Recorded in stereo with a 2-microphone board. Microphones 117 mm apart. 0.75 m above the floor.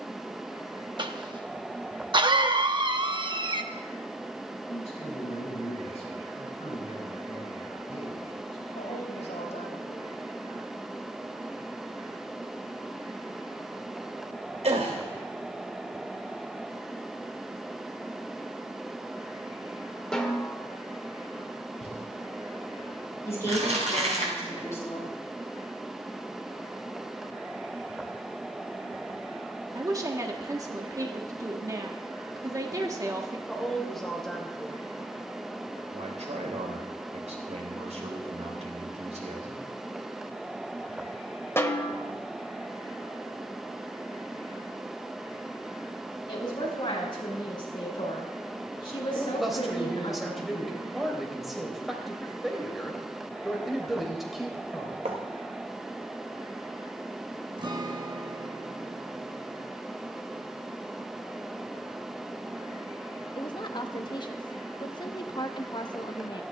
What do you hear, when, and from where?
1.0 s a cough: 40° right (ahead or behind), 1.1 m
4.7 s a man speaking: 70° left (ahead or behind), 6.5 m
8.8 s a woman speaking: 70° left (ahead or behind), 5 m
14.6 s a gasp: 70° right (ahead or behind), 2.5 m
20.1 s a snare drum: 5° left (ahead or behind), 1.7 m
21.8 s crumpling: 70° right (ahead or behind), 4 m
23.3 s a woman speaking: 25° left (ahead or behind), 7 m
29.7 s a woman speaking: 30° right (ahead or behind), 1.3 m
33.5 s a woman speaking: 5° left (ahead or behind), 3 m
35.9 s a man speaking: 75° right (ahead or behind), 3.5 m
41.6 s a snare drum: 20° left (ahead or behind), 1.3 m
46.3 s a woman speaking: 45° left (ahead or behind), 4 m
49.1 s a man speaking: centre (ahead or behind), 3 m
55.0 s writing: 85° right, 1.9 m
57.6 s a guitar: 40° right (ahead or behind), 1.0 m
63.4 s a woman speaking: 40° left (ahead or behind), 1.0 m